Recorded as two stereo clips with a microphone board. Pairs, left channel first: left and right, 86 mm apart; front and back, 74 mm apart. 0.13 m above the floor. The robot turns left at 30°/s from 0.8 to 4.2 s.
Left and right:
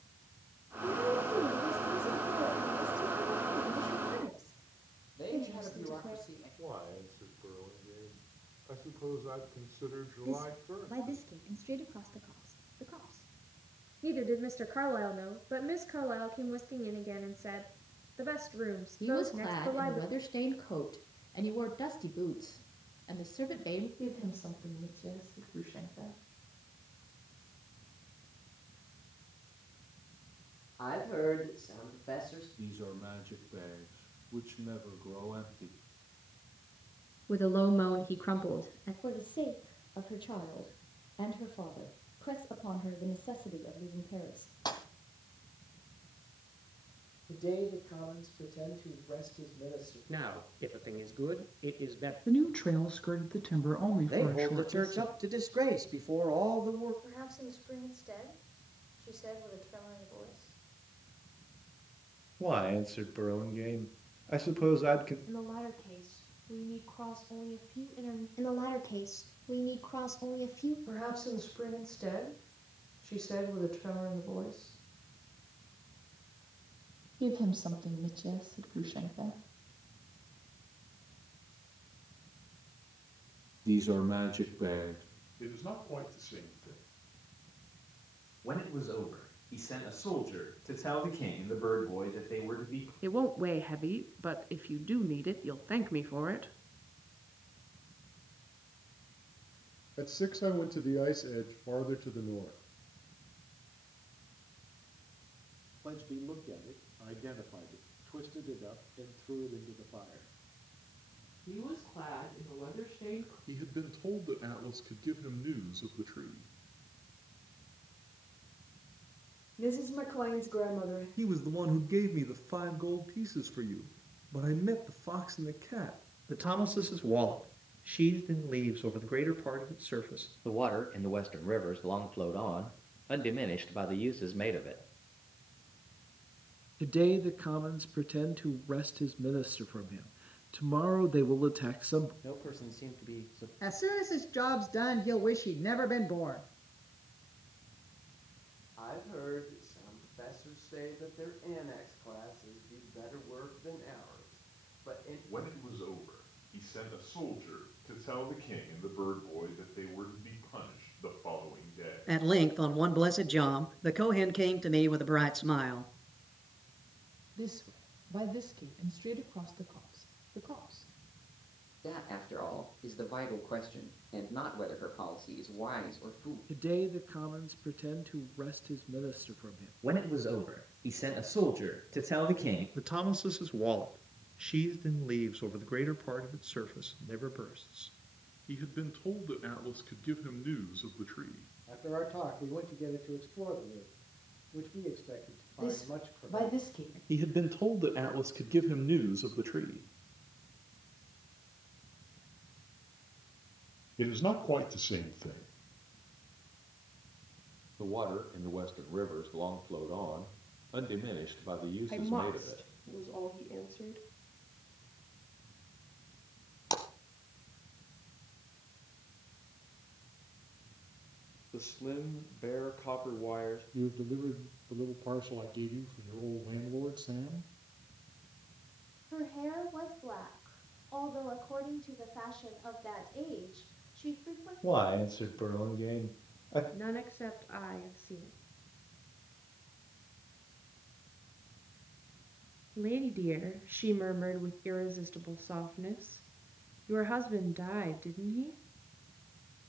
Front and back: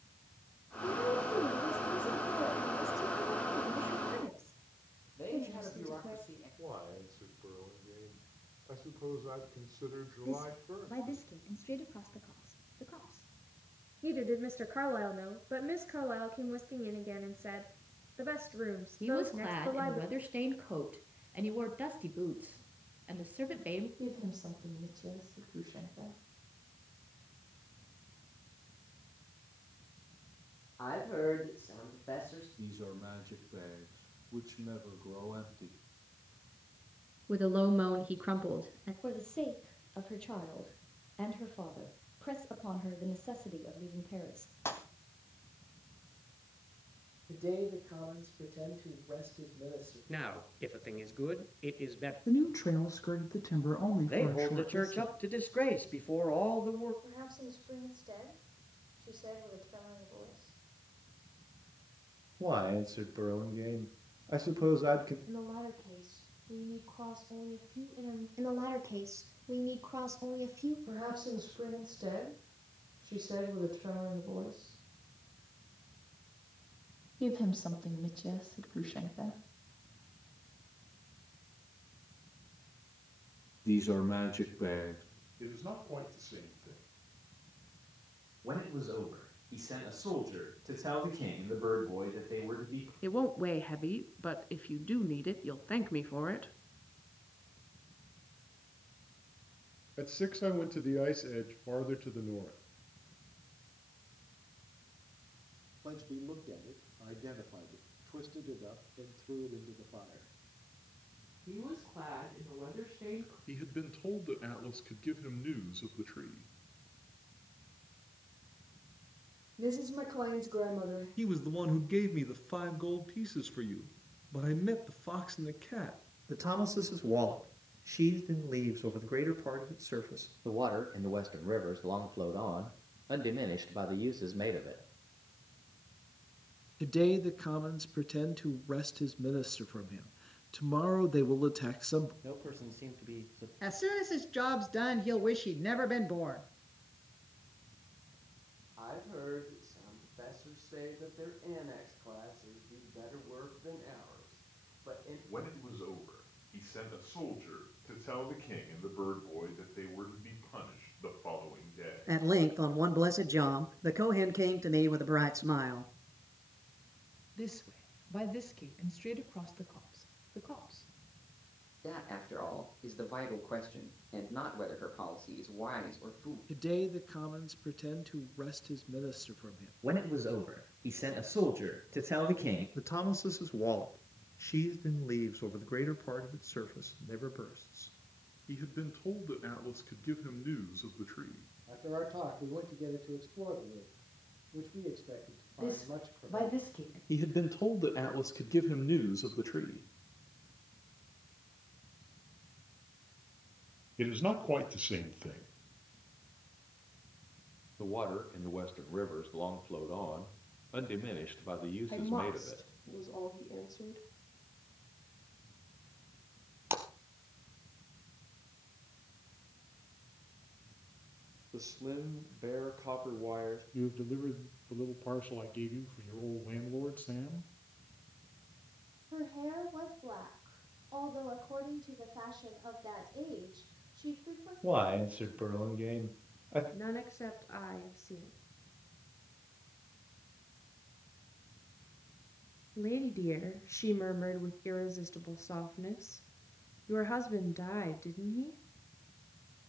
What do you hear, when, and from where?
0.8 s a woman speaking: 30° right, 2.5 m; by 6.2 s 135° right, 2.5 m
5.2 s a man speaking: 60° left, 4.5 m
6.6 s a man speaking: 150° right, 4 m
10.2 s a woman speaking: 45° right, 2.5 m
14.0 s a woman speaking: 130° right, 1.7 m
19.0 s a woman speaking: 115° left, 2.5 m
24.0 s a woman speaking: 155° left, 6 m
30.8 s a woman speaking: 60° left, 5 m
32.6 s a man speaking: 150° right, 4 m
37.3 s a woman speaking: 125° left, 1.3 m
39.0 s a woman speaking: 80° left, 3 m
44.6 s a pop: 55° left, 1.2 m
47.3 s a man speaking: 120° left, 7.5 m
50.1 s a man speaking: 95° right, 1.9 m
52.3 s a woman speaking: 15° left, 1.8 m
54.1 s a man speaking: 65° right, 2.5 m
57.0 s a woman speaking: 175° right, 6 m
62.4 s a man speaking: straight behind, 2.5 m
65.3 s a woman speaking: 165° left, 9.5 m
68.4 s a woman speaking: 140° left, 3 m
70.9 s a woman speaking: 175° left, 6 m
77.2 s a woman speaking: 85° right, 4.5 m
83.7 s a man speaking: 45° right, 3 m
85.4 s a man speaking: 135° left, 7.5 m
88.4 s a man speaking: 145° left, 8 m
93.0 s a woman speaking: 50° right, 1.2 m
100.0 s a man speaking: 70° left, 2.5 m
105.8 s a man speaking: 160° right, 4.5 m
111.5 s a woman speaking: 115° left, 7.5 m
113.5 s a man speaking: 75° right, 2.5 m
119.6 s a woman speaking: 155° left, 5 m
121.2 s a man speaking: 80° right, 2.0 m
126.3 s a man speaking: 155° right, 2.5 m
130.4 s a man speaking: 165° left, 2.5 m
136.8 s a man speaking: 75° right, 1.0 m
142.2 s a man speaking: 130° left, 3 m
143.6 s a woman speaking: 90° left, 1.3 m
148.8 s a woman speaking: 140° left, 6 m
155.3 s a man speaking: 60° left, 9 m
162.1 s a man speaking: 175° left, 1.4 m
167.4 s a woman speaking: 85° right, 3 m
171.8 s a man speaking: 75° left, 4.5 m
176.5 s a man speaking: 85° right, 1.1 m
179.8 s a man speaking: 135° right, 2.5 m
182.8 s a man speaking: 15° right, 1.4 m
188.5 s a man speaking: 25° left, 2 m
191.7 s a man speaking: 165° left, 5.5 m
195.6 s a woman speaking: 70° left, 6 m
197.1 s a man speaking: 40° right, 3 m
204.0 s a man speaking: 110° left, 2.5 m
207.8 s a man speaking: 70° right, 3 m
211.9 s a woman speaking: 25° left, 3.5 m
216.7 s a splash: 125° left, 1.5 m
221.5 s a man speaking: 145° left, 2.5 m
223.7 s a man speaking: 70° right, 3 m
229.1 s a woman speaking: 170° left, 5.5 m
234.6 s a man speaking: 110° left, 3.5 m
236.7 s a woman speaking: 35° left, 2 m
242.8 s a woman speaking: 35° right, 1.7 m